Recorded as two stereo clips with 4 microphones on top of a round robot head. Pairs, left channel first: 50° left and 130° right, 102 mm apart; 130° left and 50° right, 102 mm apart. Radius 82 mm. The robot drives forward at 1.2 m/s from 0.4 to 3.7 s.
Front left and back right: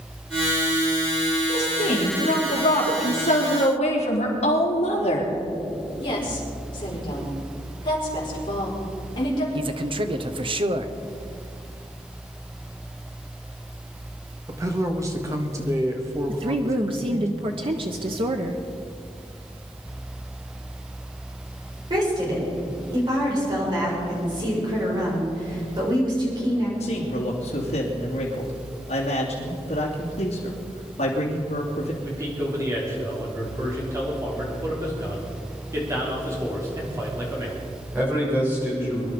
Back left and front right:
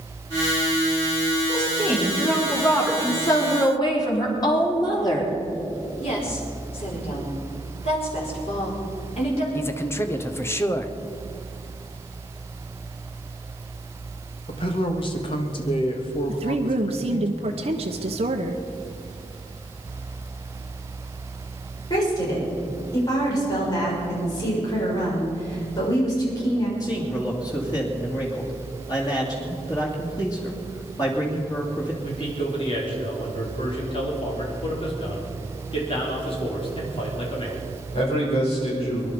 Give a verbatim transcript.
Miss Queenie, your Uncle Robert can sew her away from her own mother. Yes, said Adela. That's best of all. And it doesn't... He's a contributor for sure. A peddler was to come today at four o'clock. The three rooms seemed in portentous disorder. Chris did it. The artist fell back and see the critter run, but we was too keen at seeing her look so thin and wrinkled. I imagined that I could please her by bringing her a perfect... He peeked over the eggshell and her Persian telefarmer to put up his gun, get down off his horse, and fight like a man. Every vestige of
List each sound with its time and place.
1.5 s a woman speaking: 45° left, 5 m; by 5.3 s 75° left, 3.5 m
6.0 s a woman speaking: 100° left, 4.5 m
9.6 s a man speaking: 165° right, 1.1 m
14.5 s a man speaking: 170° left, 1.7 m
16.3 s a woman speaking: 85° right, 0.8 m
21.9 s a woman speaking: straight behind, 7 m
26.8 s a man speaking: 75° left, 2.5 m
32.0 s a man speaking: 170° left, 4 m
37.9 s a man speaking: 160° left, 6 m